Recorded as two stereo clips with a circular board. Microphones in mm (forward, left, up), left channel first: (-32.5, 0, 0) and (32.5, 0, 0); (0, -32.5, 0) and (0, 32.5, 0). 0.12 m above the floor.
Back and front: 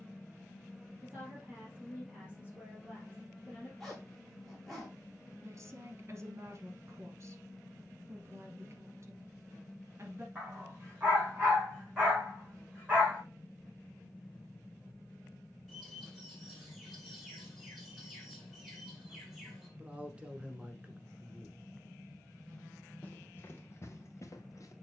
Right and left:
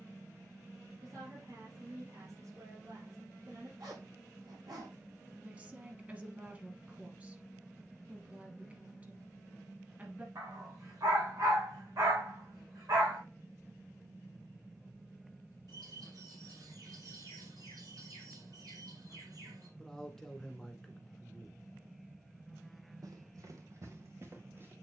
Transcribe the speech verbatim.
He saw her pass, and he passed the square of glass. Then another... They sank as a matter of course, replied the captain. And then... But I'll tell him I took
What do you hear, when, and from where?
1.0 s a woman speaking: 70° left, 3 m
3.8 s a zipper: 90° left, 3.5 m
5.4 s a woman speaking: 30° left, 1.7 m
10.3 s a dog barking: 65° left, 5 m
15.7 s a bird: 85° left, 3.5 m
19.8 s a man speaking: 25° right, 1.2 m
23.0 s running footsteps: 110° left, 1.7 m; by 24.7 s 145° left, 2 m